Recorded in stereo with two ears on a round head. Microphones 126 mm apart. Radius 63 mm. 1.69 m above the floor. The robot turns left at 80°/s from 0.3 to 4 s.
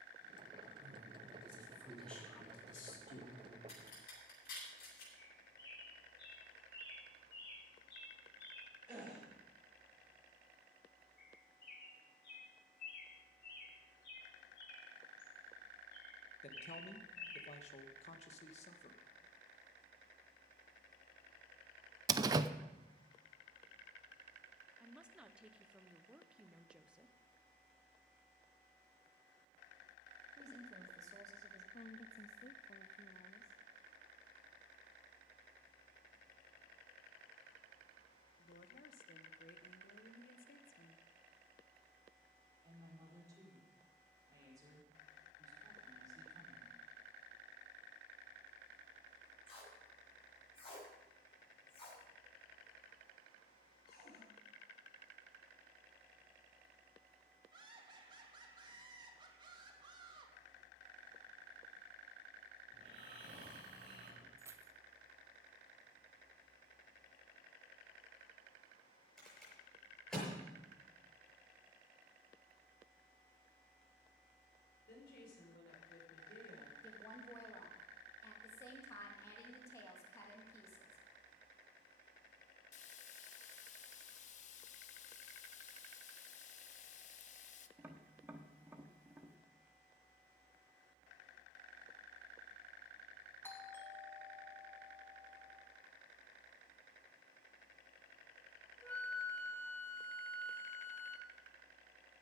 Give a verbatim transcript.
Finish up the stew. Then tell me if I shall consciously suffer. I must not take you from your work, you know, Joseph. Please influence the sources of his brain. Get some sleep for a few hours. Lord Harriston, the great Anglo-Indian statesman. And my mother, too. I answered. Whose coffin is he coming? Then Jason went up with Medea. Did one boil up, at the same time adding the tails cut in pieces.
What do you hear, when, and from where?
0.8 s a woman speaking: 85° right, 3.5 m; by 3.6 s 55° left, 3.5 m
3.7 s a crack: 50° left (ahead or behind), 9 m; by 5.1 s 75° left (ahead or behind), 9 m
5.2 s a bird: 30° left (ahead or behind), 6.5 m
8.9 s a gasp: 10° right (ahead or behind), 8 m
11.2 s a bird: 65° left (ahead or behind), 9 m
16.4 s a man speaking: 50° left (ahead or behind), 1.4 m
22.1 s a door slam: 25° right (ahead or behind), 0.6 m
24.8 s a woman speaking: 5° right (ahead or behind), 0.8 m
30.4 s a woman speaking: 25° right (ahead or behind), 2.5 m
31.7 s a woman speaking: 45° left (ahead or behind), 0.6 m
38.4 s a woman speaking: 70° left (ahead or behind), 1.2 m
42.6 s a woman speaking: 25° right (ahead or behind), 4.5 m
49.5 s tape being pulled: 40° left (ahead or behind), 6.5 m
53.9 s a cupboard door: 80° left, 7.5 m
57.5 s laughter: 35° right (ahead or behind), 2.5 m
62.7 s snoring: 45° right (ahead or behind), 4 m
64.4 s keys jangling: 20° right (ahead or behind), 0.7 m
69.2 s a rattle: centre (ahead or behind), 8 m
74.9 s a woman speaking: 85° left, 5.5 m
76.8 s a woman speaking: 20° left (ahead or behind), 3.5 m
82.7 s frying: 55° left (ahead or behind), 0.8 m
87.8 s tapping: 15° right (ahead or behind), 1.2 m
93.4 s a doorbell: 15° left (ahead or behind), 3 m
98.8 s a flute: 10° left (ahead or behind), 1.4 m